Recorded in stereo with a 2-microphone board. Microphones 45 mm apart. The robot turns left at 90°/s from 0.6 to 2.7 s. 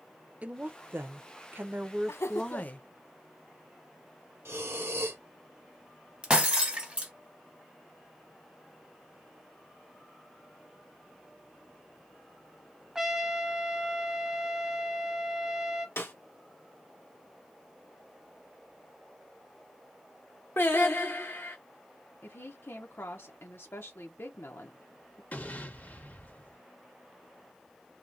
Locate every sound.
0.4 s a woman speaking: 35° right, 0.5 m; by 2.9 s 135° left, 0.5 m
2.1 s laughter: 75° left (ahead or behind), 0.5 m; by 2.7 s 45° left (ahead or behind), 0.5 m
4.5 s breathing: 75° right (ahead or behind), 0.7 m
6.2 s breaking glass: 25° right (ahead or behind), 1.3 m
12.9 s a trumpet: 10° right (ahead or behind), 0.7 m
16.0 s a snare drum: 70° left (ahead or behind), 1.4 m
20.6 s singing: 60° left (ahead or behind), 0.9 m
22.2 s a woman speaking: 65° left (ahead or behind), 0.7 m
25.3 s an explosion: 40° left (ahead or behind), 1.7 m